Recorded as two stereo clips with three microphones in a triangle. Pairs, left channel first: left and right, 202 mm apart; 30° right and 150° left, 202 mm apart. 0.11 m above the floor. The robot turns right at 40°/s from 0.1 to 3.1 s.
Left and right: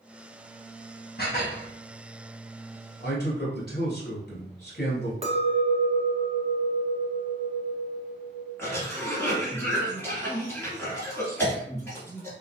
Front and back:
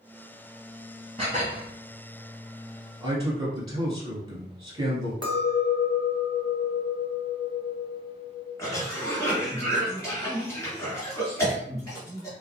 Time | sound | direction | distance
1.2 | dishes clattering | 95° left | 1.2 m
3.0 | a man speaking | 80° left | 1.6 m
5.2 | a clink | 80° right | 0.7 m
8.6 | a cough | 25° left | 1.8 m